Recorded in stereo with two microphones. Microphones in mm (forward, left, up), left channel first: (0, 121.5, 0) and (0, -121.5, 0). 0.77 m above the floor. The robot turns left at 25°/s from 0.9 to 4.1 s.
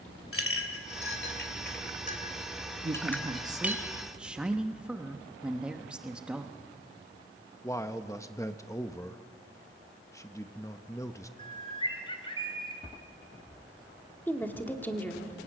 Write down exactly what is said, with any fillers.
You can hunt sleek, shining fur when theirs is dull. While thus bent over, she did not notice it. He lifted it gingerly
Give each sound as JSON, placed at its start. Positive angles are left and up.
{"t": 0.3, "sound": "a clink", "side_deg": 65, "distance_m": 2.5}
{"t": 2.8, "sound": "a woman speaking", "azimuth_deg": -145, "distance_m": 1.0}
{"t": 7.6, "sound": "a man speaking", "side_deg": 10, "distance_m": 0.9}
{"t": 11.4, "sound": "a bird", "side_deg": 20, "distance_m": 2.0}
{"t": 14.3, "sound": "a woman speaking", "side_deg": 10, "distance_m": 1.8}